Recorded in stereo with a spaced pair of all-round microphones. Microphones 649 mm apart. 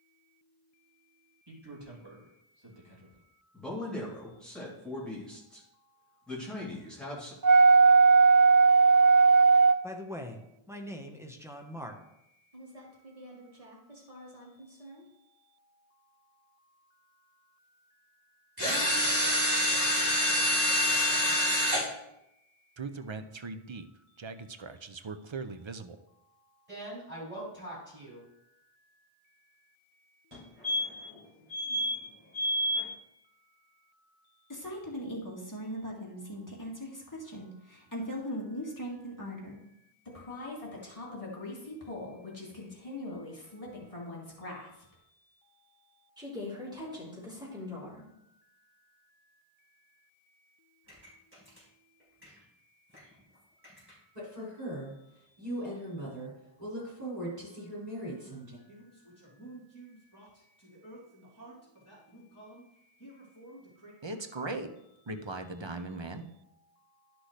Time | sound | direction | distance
1.5 | a man speaking | 40° right (ahead or behind) | 3 m
3.5 | a man speaking | centre (ahead or behind) | 3 m
7.4 | a flute | 30° right (ahead or behind) | 0.5 m
9.8 | a man speaking | 5° right (ahead or behind) | 1.0 m
12.5 | a woman speaking | 60° right (ahead or behind) | 1.9 m
18.6 | a drill | 35° right (ahead or behind) | 3.5 m
22.8 | a man speaking | 45° right (ahead or behind) | 0.6 m
26.7 | a woman speaking | 75° right (ahead or behind) | 5 m
30.3 | a fire alarm | 50° right (ahead or behind) | 5 m
34.5 | a woman speaking | 30° left (ahead or behind) | 2 m
40.0 | a woman speaking | 60° left (ahead or behind) | 2.5 m
46.2 | a woman speaking | 5° right (ahead or behind) | 3.5 m
50.8 | a pop | 20° right (ahead or behind) | 4.5 m
54.1 | a woman speaking | 75° right (ahead or behind) | 5.5 m
58.7 | a man speaking | 25° left (ahead or behind) | 3 m
64.0 | a man speaking | 45° right (ahead or behind) | 0.8 m